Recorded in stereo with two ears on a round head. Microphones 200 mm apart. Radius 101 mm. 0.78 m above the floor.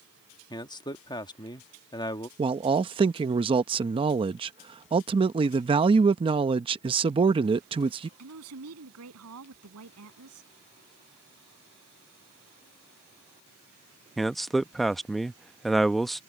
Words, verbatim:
Can't slip past me, and I will... While all thinking results in knowledge, ultimately the value of knowledge is subordinate to its... And those who meet in the Great Hall with the White Atlas? Can't slip past me, and I will...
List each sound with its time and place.
0.5 s a man speaking: 20° left (ahead or behind)
2.4 s a man speaking: 25° right (ahead or behind)
8.2 s a man speaking: 75° right (ahead or behind)
14.2 s a man speaking: centre (ahead or behind)